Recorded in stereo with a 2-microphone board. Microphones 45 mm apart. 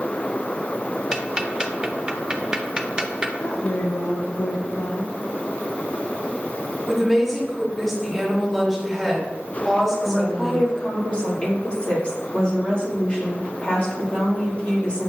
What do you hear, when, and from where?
1.1 s ticking: 20° right (ahead or behind), 0.5 m
3.4 s a woman speaking: 75° left (ahead or behind), 0.8 m
6.9 s a woman speaking: centre (ahead or behind), 2.5 m
10.0 s a woman speaking: 25° left (ahead or behind), 2 m